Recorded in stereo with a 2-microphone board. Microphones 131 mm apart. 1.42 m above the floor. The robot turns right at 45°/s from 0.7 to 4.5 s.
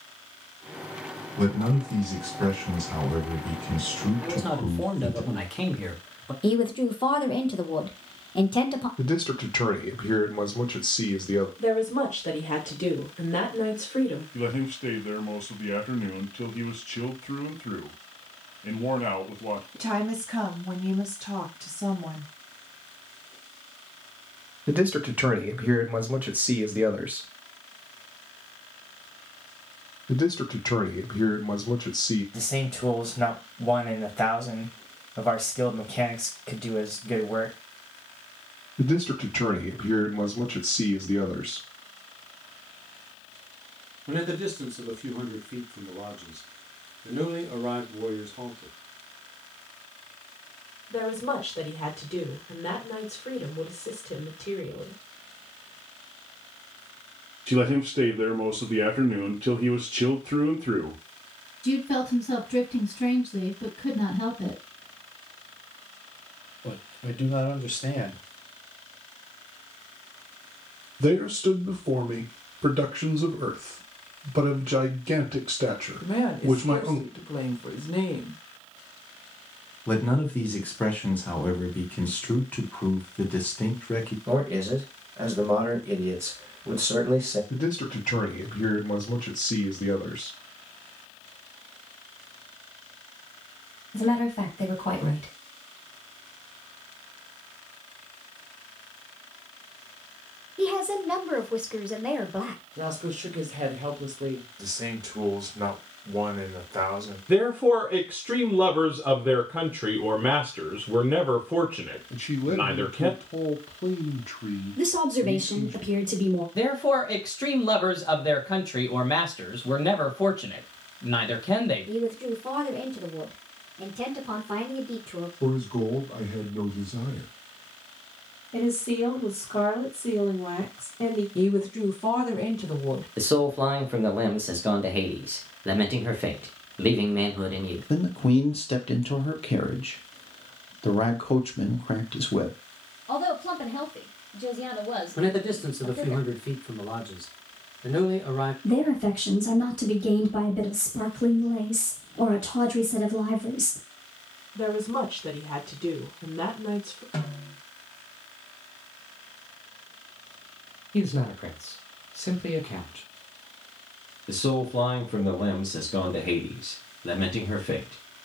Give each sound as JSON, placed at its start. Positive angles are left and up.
{"t": 1.4, "sound": "a man speaking", "azimuth_deg": -75, "distance_m": 1.5}
{"t": 4.2, "sound": "a man speaking", "side_deg": -10, "distance_m": 0.8}
{"t": 6.4, "sound": "a woman speaking", "side_deg": 40, "distance_m": 0.5}
{"t": 9.0, "sound": "a man speaking", "side_deg": 35, "distance_m": 0.7}
{"t": 11.6, "sound": "a woman speaking", "side_deg": 70, "distance_m": 1.1}
{"t": 14.3, "sound": "a man speaking", "side_deg": 65, "distance_m": 0.9}
{"t": 19.7, "sound": "a woman speaking", "side_deg": -15, "distance_m": 1.4}
{"t": 24.7, "sound": "a man speaking", "side_deg": -15, "distance_m": 0.6}
{"t": 30.1, "sound": "a man speaking", "side_deg": 30, "distance_m": 0.6}
{"t": 32.3, "sound": "a man speaking", "side_deg": 20, "distance_m": 0.8}
{"t": 38.8, "sound": "a man speaking", "side_deg": 55, "distance_m": 1.6}
{"t": 44.1, "sound": "a man speaking", "side_deg": -60, "distance_m": 0.9}
{"t": 50.9, "sound": "a woman speaking", "side_deg": 60, "distance_m": 1.4}
{"t": 57.5, "sound": "a man speaking", "side_deg": -55, "distance_m": 0.6}
{"t": 61.6, "sound": "a woman speaking", "side_deg": 60, "distance_m": 1.7}
{"t": 66.6, "sound": "a man speaking", "side_deg": 80, "distance_m": 0.8}
{"t": 71.0, "sound": "a man speaking", "side_deg": -70, "distance_m": 0.8}
{"t": 76.0, "sound": "a woman speaking", "side_deg": 45, "distance_m": 0.8}
{"t": 79.9, "sound": "a man speaking", "side_deg": 10, "distance_m": 0.9}
{"t": 84.3, "sound": "a man speaking", "side_deg": -20, "distance_m": 1.3}
{"t": 87.5, "sound": "a man speaking", "side_deg": 80, "distance_m": 0.8}
{"t": 93.9, "sound": "a woman speaking", "side_deg": 55, "distance_m": 1.7}
{"t": 100.6, "sound": "a woman speaking", "side_deg": -5, "distance_m": 0.6}
{"t": 102.8, "sound": "a woman speaking", "side_deg": -70, "distance_m": 0.8}
{"t": 104.6, "sound": "a man speaking", "side_deg": -30, "distance_m": 0.9}
{"t": 107.3, "sound": "a man speaking", "side_deg": -10, "distance_m": 0.5}
{"t": 112.1, "sound": "a man speaking", "side_deg": 60, "distance_m": 0.7}
{"t": 114.8, "sound": "a woman speaking", "side_deg": -75, "distance_m": 0.8}
{"t": 116.5, "sound": "a man speaking", "side_deg": 30, "distance_m": 0.8}
{"t": 121.9, "sound": "a woman speaking", "side_deg": -40, "distance_m": 0.8}
{"t": 125.4, "sound": "a man speaking", "side_deg": 45, "distance_m": 1.3}
{"t": 128.5, "sound": "a woman speaking", "side_deg": 50, "distance_m": 1.2}
{"t": 131.3, "sound": "a woman speaking", "side_deg": 30, "distance_m": 0.9}
{"t": 133.2, "sound": "a man speaking", "side_deg": -15, "distance_m": 0.8}
{"t": 137.9, "sound": "a man speaking", "side_deg": 50, "distance_m": 0.6}
{"t": 143.1, "sound": "a woman speaking", "side_deg": 75, "distance_m": 0.7}
{"t": 145.2, "sound": "a man speaking", "side_deg": 35, "distance_m": 1.1}
{"t": 148.6, "sound": "a woman speaking", "side_deg": 60, "distance_m": 1.6}
{"t": 154.6, "sound": "a woman speaking", "side_deg": 40, "distance_m": 1.2}
{"t": 157.1, "sound": "a snare drum", "side_deg": 40, "distance_m": 1.2}
{"t": 160.9, "sound": "a man speaking", "side_deg": 55, "distance_m": 0.9}
{"t": 164.3, "sound": "a man speaking", "side_deg": 80, "distance_m": 0.9}